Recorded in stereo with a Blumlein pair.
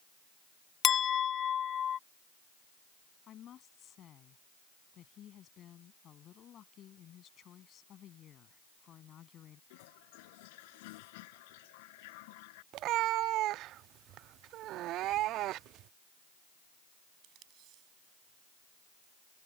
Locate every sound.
0.8 s a clink: 25° left
3.3 s a woman speaking: 30° left
9.7 s a toilet flushing: 50° left
12.7 s a cat meowing: 35° right
17.2 s tape being pulled: 35° right